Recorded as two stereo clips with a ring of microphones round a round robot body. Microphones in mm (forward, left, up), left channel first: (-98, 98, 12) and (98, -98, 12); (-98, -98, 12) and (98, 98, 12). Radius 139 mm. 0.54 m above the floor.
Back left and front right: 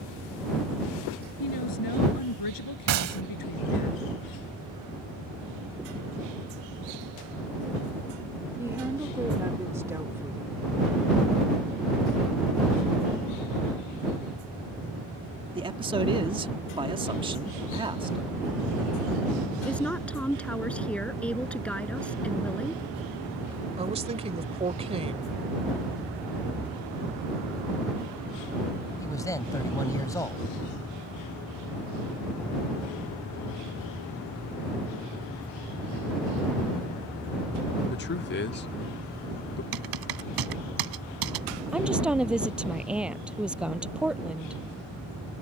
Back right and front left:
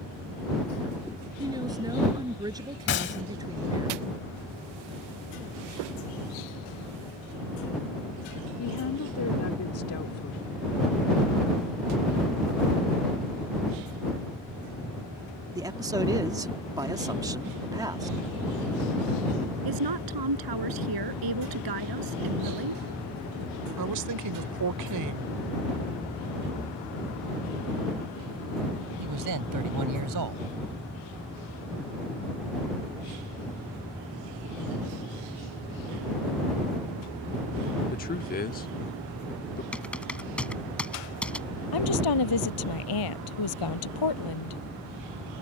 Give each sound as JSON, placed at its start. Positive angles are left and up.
{"t": 1.4, "sound": "a woman speaking", "azimuth_deg": 120}
{"t": 2.9, "sound": "a gunshot", "azimuth_deg": -85}
{"t": 8.6, "sound": "a woman speaking", "azimuth_deg": -125}
{"t": 15.6, "sound": "a man speaking", "azimuth_deg": -10}
{"t": 19.6, "sound": "a woman speaking", "azimuth_deg": 50}
{"t": 23.8, "sound": "a woman speaking", "azimuth_deg": 25}
{"t": 29.0, "sound": "a man speaking", "azimuth_deg": 55}
{"t": 37.9, "sound": "a man speaking", "azimuth_deg": 175}
{"t": 39.7, "sound": "typing on a keyboard", "azimuth_deg": -50}
{"t": 41.7, "sound": "a woman speaking", "azimuth_deg": -130}